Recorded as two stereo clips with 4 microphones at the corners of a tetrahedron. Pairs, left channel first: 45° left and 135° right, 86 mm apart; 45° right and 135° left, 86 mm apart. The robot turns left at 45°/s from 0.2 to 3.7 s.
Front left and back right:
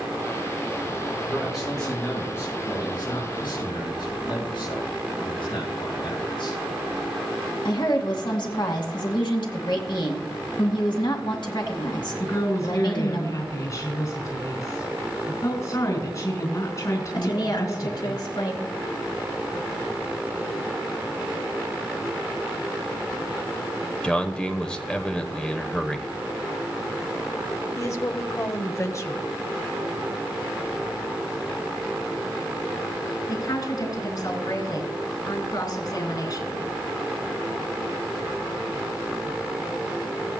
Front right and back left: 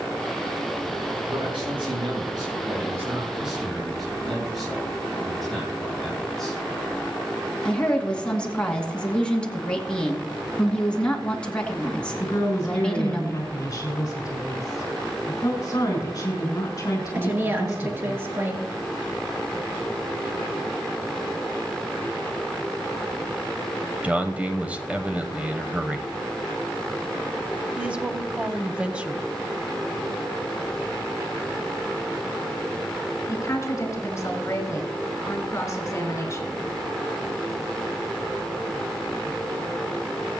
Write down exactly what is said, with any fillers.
For extensive numbers, where it is not customary to defend yourself, it is not quite evidence. I heard with some surprise his allusion to the great being, whom he was not wont to recognize. The girl was I made him know. She wasn't late. I felt sorry that she did not try to... Antonia undertook to explain. John Dean was evidently in a hurry. He is what we call an adventurer. He contradicted himself bravely on cross-examination.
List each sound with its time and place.
1.3 s a man speaking: 150° left, 5 m; by 6.6 s 40° left, 5 m
7.7 s a woman speaking: 30° left, 2.5 m
12.2 s a woman speaking: 5° left, 4 m
17.1 s a woman speaking: 75° left, 3.5 m
24.0 s a man speaking: 100° left, 0.9 m
27.8 s a woman speaking: 70° left, 1.1 m
33.3 s a woman speaking: 5° left, 5 m